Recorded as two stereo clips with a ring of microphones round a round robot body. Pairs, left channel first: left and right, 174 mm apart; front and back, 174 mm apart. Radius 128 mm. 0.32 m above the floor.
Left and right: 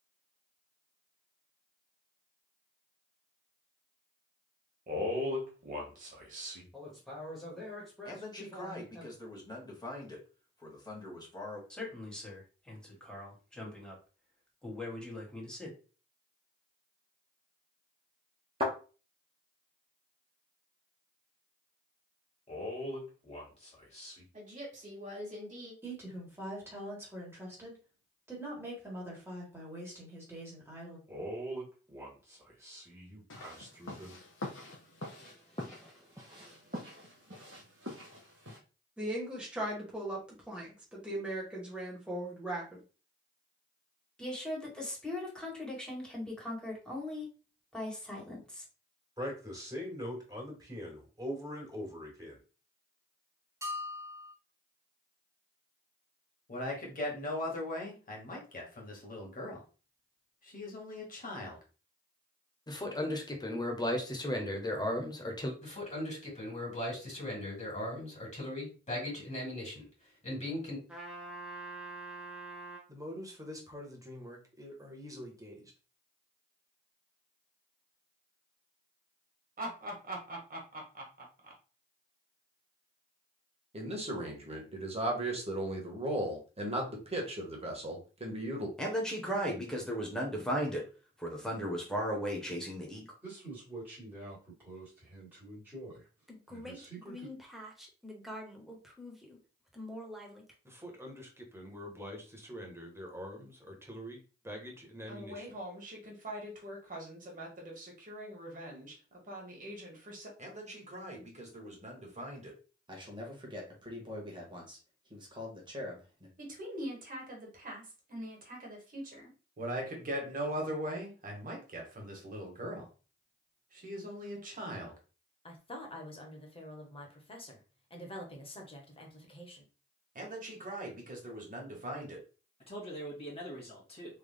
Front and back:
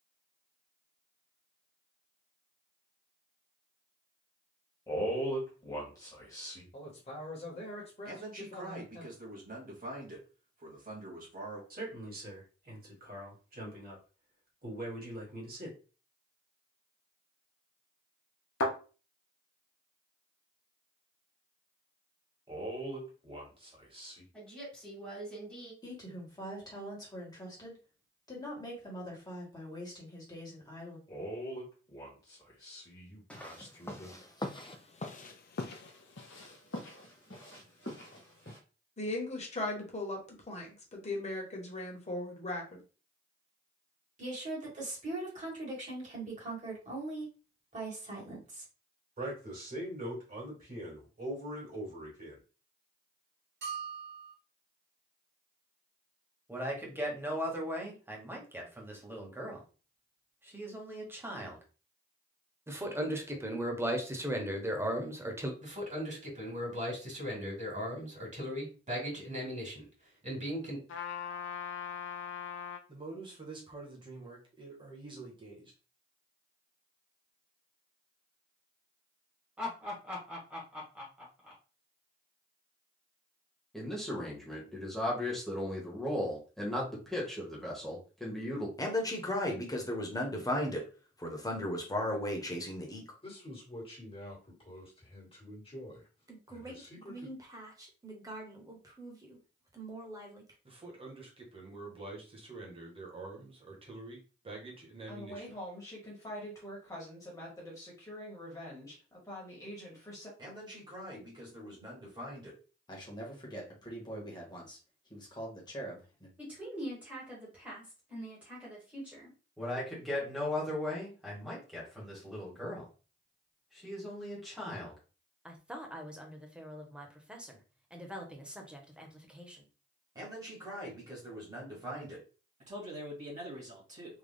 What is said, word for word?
All at once I see. All its powers of their express. And then she cried because there was none to find it, for the thunder was far away. Certainly, sir, answered Karl, jumping up. Well, where would you like me to sit? All at once I see. A gypsy was indeed. He to whom five talents were entrusted did not make them other five by wasting his days in idle. All at once I see you pass through the... The English tried to pull up the planks, but the Americans ran forward rapidly. Be assured that the spirit of contradiction can be conquered only by silence. Strike the same note on the piano over and over again. What I could get no other way, I might get from this little girl. She is only a child. The foot under Skippon were obliged to surrender their arms, artillery. The foot under Skippon were obliged to surrender their arms, artillery, baggage, and ammunition, and being con. The motives for this part of the dream work are easily gauged. In this arrangement, it is obvious that only the roll, and not the pitch of the vessel, can be utilized. And then she cried because there was none to find it, for the thunder was far away chasing the eagle. This was what she now proposed to him to enjoy. The great the green patch in the garden will prove you with a more lively... The foot under Skippon were obliged to surrender their arms, artillery, baggage, and ammunition. On the way home, she confided to her cousins a method of securing revenge upon the agent for... And then she cried because there was none to find it. I shall never forget a pretty boy we had once. He was called the Cherub. Between the attack of the past and the attack of the future. What I could get no other way, I might get from this little girl. She is only a child. I thought I was under the ferule of my professor and developing a subject of amplification. And then she cried because there was none to find it. I told her there would be another result, too.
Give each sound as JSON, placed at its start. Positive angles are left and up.
{"t": 4.9, "sound": "a man speaking", "azimuth_deg": -70, "distance_m": 1.3}
{"t": 6.7, "sound": "a man speaking", "azimuth_deg": 5, "distance_m": 1.2}
{"t": 8.1, "sound": "a man speaking", "azimuth_deg": 155, "distance_m": 1.9}
{"t": 11.7, "sound": "a man speaking", "azimuth_deg": 175, "distance_m": 2.0}
{"t": 18.6, "sound": "a thud", "azimuth_deg": -20, "distance_m": 1.0}
{"t": 22.5, "sound": "a man speaking", "azimuth_deg": 130, "distance_m": 2.0}
{"t": 24.3, "sound": "a woman speaking", "azimuth_deg": -85, "distance_m": 1.9}
{"t": 25.8, "sound": "a woman speaking", "azimuth_deg": -30, "distance_m": 1.5}
{"t": 31.1, "sound": "a man speaking", "azimuth_deg": -40, "distance_m": 1.2}
{"t": 33.3, "sound": "footsteps", "azimuth_deg": 85, "distance_m": 1.3}
{"t": 39.0, "sound": "a woman speaking", "azimuth_deg": -10, "distance_m": 1.1}
{"t": 44.2, "sound": "a woman speaking", "azimuth_deg": 175, "distance_m": 1.9}
{"t": 49.2, "sound": "a man speaking", "azimuth_deg": -155, "distance_m": 2.5}
{"t": 53.6, "sound": "a bell", "azimuth_deg": -165, "distance_m": 1.7}
{"t": 56.5, "sound": "a man speaking", "azimuth_deg": 105, "distance_m": 1.5}
{"t": 62.7, "sound": "a man speaking", "azimuth_deg": 125, "distance_m": 0.9}
{"t": 65.6, "sound": "a man speaking", "azimuth_deg": 135, "distance_m": 2.5}
{"t": 70.9, "sound": "a trumpet", "azimuth_deg": -5, "distance_m": 0.5}
{"t": 72.9, "sound": "a man speaking", "azimuth_deg": -145, "distance_m": 1.1}
{"t": 79.6, "sound": "laughter", "azimuth_deg": -100, "distance_m": 1.4}
{"t": 83.7, "sound": "a man speaking", "azimuth_deg": -85, "distance_m": 1.2}
{"t": 88.8, "sound": "a man speaking", "azimuth_deg": 10, "distance_m": 0.9}
{"t": 93.2, "sound": "a man speaking", "azimuth_deg": -20, "distance_m": 1.7}
{"t": 96.3, "sound": "a woman speaking", "azimuth_deg": -175, "distance_m": 1.1}
{"t": 100.7, "sound": "a man speaking", "azimuth_deg": -155, "distance_m": 1.1}
{"t": 105.1, "sound": "a woman speaking", "azimuth_deg": -70, "distance_m": 1.4}
{"t": 110.4, "sound": "a man speaking", "azimuth_deg": -120, "distance_m": 1.6}
{"t": 112.9, "sound": "a man speaking", "azimuth_deg": -50, "distance_m": 1.2}
{"t": 116.4, "sound": "a woman speaking", "azimuth_deg": -100, "distance_m": 1.5}
{"t": 119.6, "sound": "a man speaking", "azimuth_deg": -90, "distance_m": 1.4}
{"t": 125.5, "sound": "a woman speaking", "azimuth_deg": 100, "distance_m": 1.1}
{"t": 130.2, "sound": "a man speaking", "azimuth_deg": -115, "distance_m": 1.4}
{"t": 132.6, "sound": "a man speaking", "azimuth_deg": 140, "distance_m": 1.9}